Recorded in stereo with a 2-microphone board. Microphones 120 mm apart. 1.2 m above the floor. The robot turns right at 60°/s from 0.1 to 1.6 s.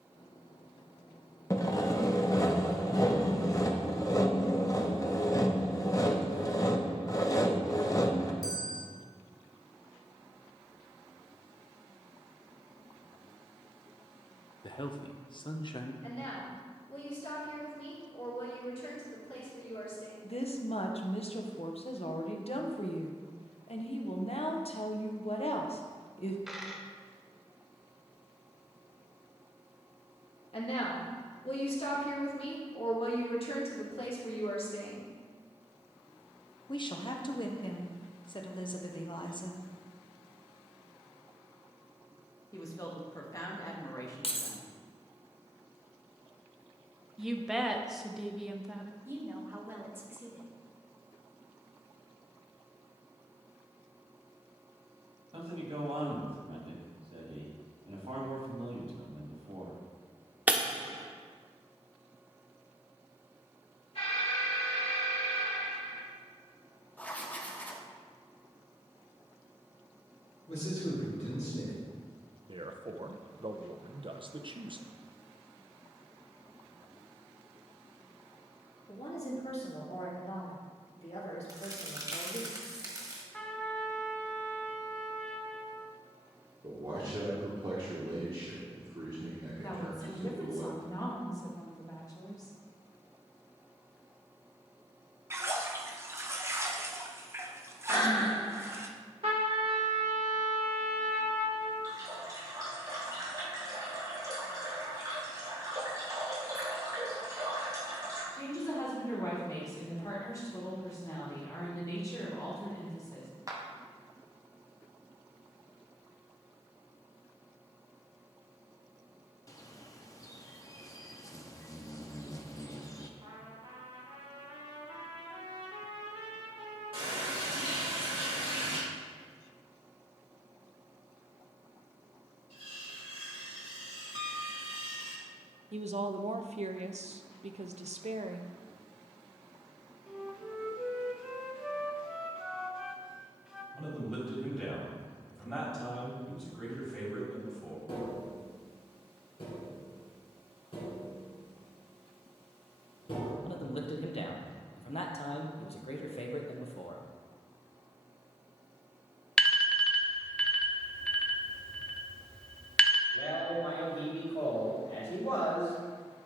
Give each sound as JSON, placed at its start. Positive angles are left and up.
{"t": 1.5, "sound": "sawing", "side_deg": 25, "distance_m": 0.7}
{"t": 8.4, "sound": "a bell", "side_deg": 35, "distance_m": 1.2}
{"t": 14.6, "sound": "a man speaking", "side_deg": 45, "distance_m": 0.6}
{"t": 16.0, "sound": "a woman speaking", "side_deg": 60, "distance_m": 3.5}
{"t": 20.2, "sound": "a woman speaking", "side_deg": 65, "distance_m": 0.8}
{"t": 26.5, "sound": "a dropped coin", "side_deg": 0, "distance_m": 0.9}
{"t": 30.5, "sound": "a woman speaking", "side_deg": 60, "distance_m": 1.8}
{"t": 36.7, "sound": "a woman speaking", "side_deg": 45, "distance_m": 0.8}
{"t": 42.5, "sound": "a woman speaking", "side_deg": 30, "distance_m": 1.3}
{"t": 44.2, "sound": "keys jangling", "side_deg": 55, "distance_m": 0.6}
{"t": 47.2, "sound": "a woman speaking", "side_deg": -5, "distance_m": 0.5}
{"t": 49.0, "sound": "a woman speaking", "side_deg": -20, "distance_m": 1.3}
{"t": 55.3, "sound": "a man speaking", "side_deg": -60, "distance_m": 2.0}
{"t": 60.5, "sound": "breaking glass", "side_deg": -15, "distance_m": 1.1}
{"t": 64.0, "sound": "an alarm", "side_deg": 65, "distance_m": 2.0}
{"t": 67.0, "sound": "writing", "side_deg": 15, "distance_m": 0.9}
{"t": 70.5, "sound": "a man speaking", "side_deg": 80, "distance_m": 3.0}
{"t": 72.5, "sound": "a man speaking", "side_deg": -50, "distance_m": 0.6}
{"t": 78.9, "sound": "a woman speaking", "side_deg": 70, "distance_m": 2.0}
{"t": 81.5, "sound": "a crack", "side_deg": -35, "distance_m": 1.4}
{"t": 83.3, "sound": "a trumpet", "side_deg": 15, "distance_m": 1.5}
{"t": 86.6, "sound": "a man speaking", "side_deg": -45, "distance_m": 1.3}
{"t": 89.6, "sound": "a woman speaking", "side_deg": 30, "distance_m": 1.5}
{"t": 95.3, "sound": "a splash", "side_deg": -25, "distance_m": 0.6}
{"t": 97.9, "sound": "breathing", "side_deg": 35, "distance_m": 1.1}
{"t": 99.2, "sound": "a trumpet", "side_deg": -60, "distance_m": 1.2}
{"t": 101.8, "sound": "a running tap", "side_deg": -35, "distance_m": 3.5}
{"t": 108.3, "sound": "a woman speaking", "side_deg": 30, "distance_m": 3.0}
{"t": 113.5, "sound": "a clap", "side_deg": -30, "distance_m": 1.0}
{"t": 119.5, "sound": "a bird", "side_deg": 30, "distance_m": 0.7}
{"t": 123.2, "sound": "a trumpet", "side_deg": -50, "distance_m": 1.9}
{"t": 126.9, "sound": "a running tap", "side_deg": -60, "distance_m": 3.5}
{"t": 132.5, "sound": "cutlery clinking", "side_deg": -75, "distance_m": 2.0}
{"t": 134.2, "sound": "a piano", "side_deg": -30, "distance_m": 0.9}
{"t": 135.7, "sound": "a woman speaking", "side_deg": -80, "distance_m": 0.5}
{"t": 140.1, "sound": "a flute", "side_deg": -5, "distance_m": 0.9}
{"t": 143.7, "sound": "a man speaking", "side_deg": 5, "distance_m": 3.0}
{"t": 147.9, "sound": "tapping", "side_deg": 50, "distance_m": 2.5}
{"t": 153.4, "sound": "a man speaking", "side_deg": 65, "distance_m": 1.0}
{"t": 159.4, "sound": "an alarm", "side_deg": 10, "distance_m": 0.8}
{"t": 163.1, "sound": "a man speaking", "side_deg": 65, "distance_m": 3.0}